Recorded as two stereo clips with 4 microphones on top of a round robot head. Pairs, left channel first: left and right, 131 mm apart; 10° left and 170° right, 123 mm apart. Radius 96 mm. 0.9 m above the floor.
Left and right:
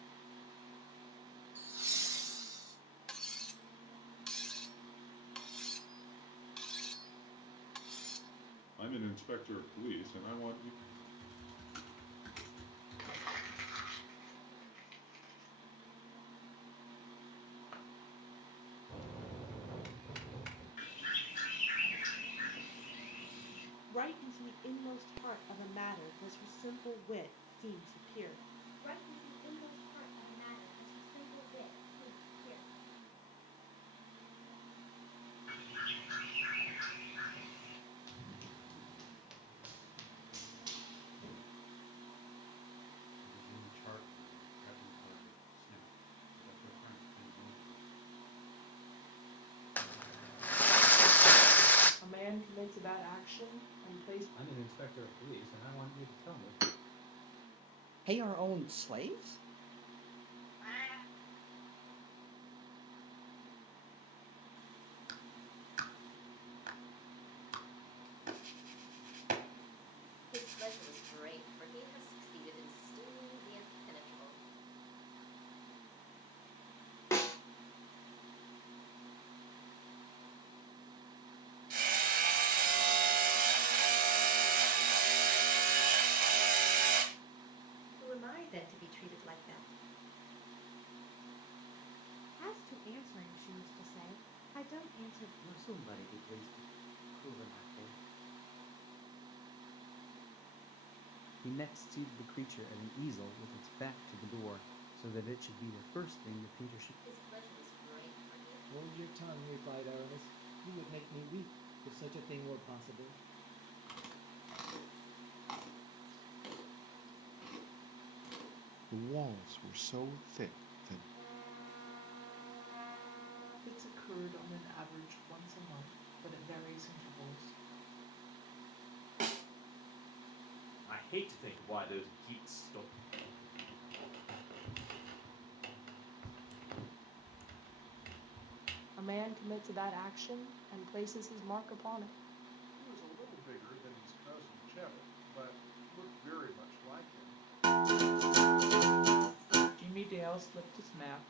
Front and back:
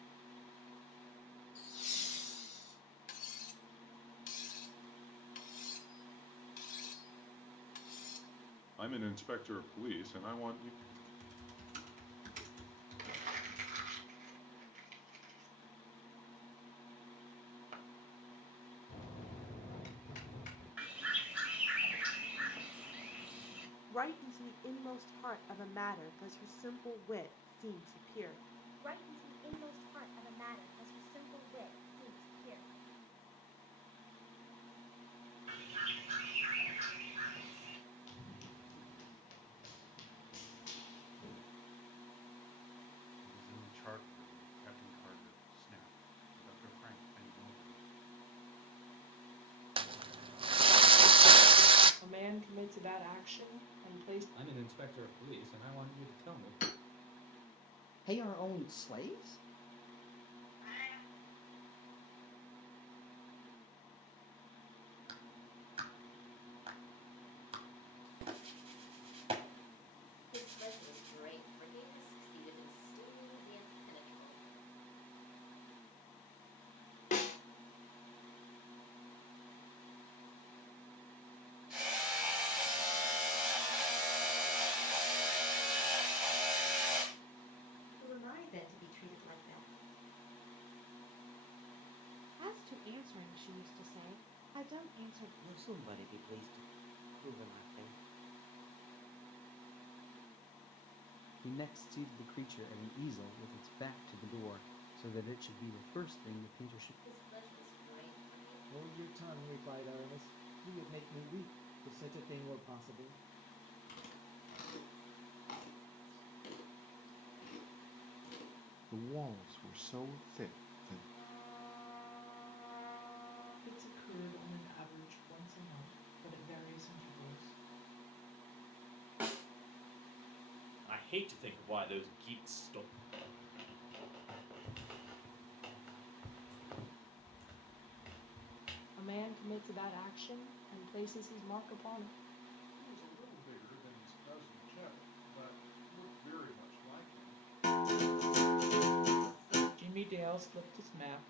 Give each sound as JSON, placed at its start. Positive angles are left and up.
{"t": 1.6, "sound": "laughter", "azimuth_deg": -15, "distance_m": 1.8}
{"t": 3.1, "sound": "cutlery clinking", "azimuth_deg": 5, "distance_m": 0.8}
{"t": 8.8, "sound": "a man speaking", "azimuth_deg": 95, "distance_m": 1.2}
{"t": 10.8, "sound": "typing on a keyboard", "azimuth_deg": 180, "distance_m": 2.0}
{"t": 13.0, "sound": "crumpling", "azimuth_deg": -175, "distance_m": 3.0}
{"t": 18.9, "sound": "a bell", "azimuth_deg": -5, "distance_m": 4.5}
{"t": 20.8, "sound": "a bird", "azimuth_deg": 110, "distance_m": 1.8}
{"t": 23.9, "sound": "a woman speaking", "azimuth_deg": 75, "distance_m": 1.4}
{"t": 28.8, "sound": "a woman speaking", "azimuth_deg": 120, "distance_m": 2.0}
{"t": 35.5, "sound": "a bird", "azimuth_deg": 160, "distance_m": 3.5}
{"t": 38.1, "sound": "running footsteps", "azimuth_deg": 25, "distance_m": 2.5}
{"t": 43.2, "sound": "a man speaking", "azimuth_deg": 95, "distance_m": 1.8}
{"t": 49.8, "sound": "crumpling", "azimuth_deg": 165, "distance_m": 0.7}
{"t": 52.0, "sound": "a woman speaking", "azimuth_deg": 165, "distance_m": 2.0}
{"t": 54.4, "sound": "a man speaking", "azimuth_deg": 155, "distance_m": 1.6}
{"t": 56.6, "sound": "hammering", "azimuth_deg": -25, "distance_m": 2.5}
{"t": 58.1, "sound": "a man speaking", "azimuth_deg": -45, "distance_m": 1.1}
{"t": 60.6, "sound": "a cat meowing", "azimuth_deg": 10, "distance_m": 1.7}
{"t": 65.1, "sound": "a clap", "azimuth_deg": -120, "distance_m": 1.4}
{"t": 70.3, "sound": "a woman speaking", "azimuth_deg": 5, "distance_m": 3.0}
{"t": 77.1, "sound": "a snare drum", "azimuth_deg": 20, "distance_m": 1.8}
{"t": 81.7, "sound": "hammering", "azimuth_deg": -85, "distance_m": 1.5}
{"t": 88.0, "sound": "a woman speaking", "azimuth_deg": 5, "distance_m": 4.0}
{"t": 92.4, "sound": "a woman speaking", "azimuth_deg": 155, "distance_m": 0.8}
{"t": 95.4, "sound": "a man speaking", "azimuth_deg": 155, "distance_m": 1.0}
{"t": 101.4, "sound": "a man speaking", "azimuth_deg": 40, "distance_m": 0.7}
{"t": 107.0, "sound": "a woman speaking", "azimuth_deg": -30, "distance_m": 4.5}
{"t": 108.7, "sound": "a man speaking", "azimuth_deg": -115, "distance_m": 0.9}
{"t": 113.9, "sound": "chewing", "azimuth_deg": -5, "distance_m": 2.5}
{"t": 118.9, "sound": "a man speaking", "azimuth_deg": -90, "distance_m": 0.5}
{"t": 121.1, "sound": "a trumpet", "azimuth_deg": -45, "distance_m": 2.5}
{"t": 123.7, "sound": "a woman speaking", "azimuth_deg": -20, "distance_m": 2.5}
{"t": 129.2, "sound": "a snare drum", "azimuth_deg": -90, "distance_m": 1.5}
{"t": 130.8, "sound": "a man speaking", "azimuth_deg": 160, "distance_m": 1.7}
{"t": 132.9, "sound": "a squeak", "azimuth_deg": -85, "distance_m": 1.4}
{"t": 139.0, "sound": "a woman speaking", "azimuth_deg": -30, "distance_m": 1.2}
{"t": 142.8, "sound": "a man speaking", "azimuth_deg": -20, "distance_m": 2.5}
{"t": 147.6, "sound": "a guitar", "azimuth_deg": -40, "distance_m": 1.2}
{"t": 149.8, "sound": "a woman speaking", "azimuth_deg": 180, "distance_m": 1.4}